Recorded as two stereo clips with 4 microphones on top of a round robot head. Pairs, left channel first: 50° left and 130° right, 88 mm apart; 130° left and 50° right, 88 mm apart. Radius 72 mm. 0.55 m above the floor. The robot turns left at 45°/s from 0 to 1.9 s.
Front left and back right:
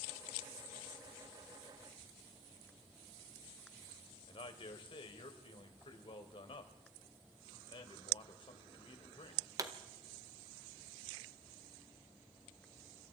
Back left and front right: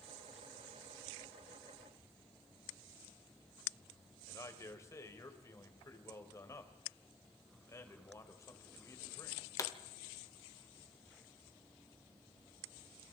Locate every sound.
4.3 s a man speaking: 75° left, 3 m
9.6 s a pop: straight behind, 1.7 m